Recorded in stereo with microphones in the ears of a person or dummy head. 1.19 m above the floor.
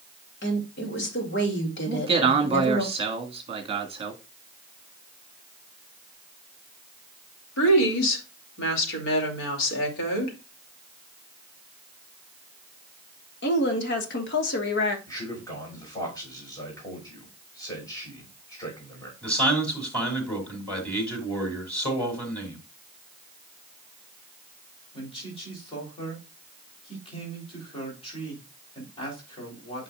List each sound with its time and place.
0.4 s a woman speaking: 55° left (ahead or behind), 2.5 m
1.9 s a man speaking: 30° right (ahead or behind), 1.6 m
7.6 s a woman speaking: 75° left (ahead or behind), 2.5 m
13.4 s a woman speaking: 55° left (ahead or behind), 1.3 m
15.1 s a man speaking: 15° left (ahead or behind), 4.5 m
19.2 s a man speaking: 10° left (ahead or behind), 2.5 m
24.9 s a man speaking: 25° left (ahead or behind), 3 m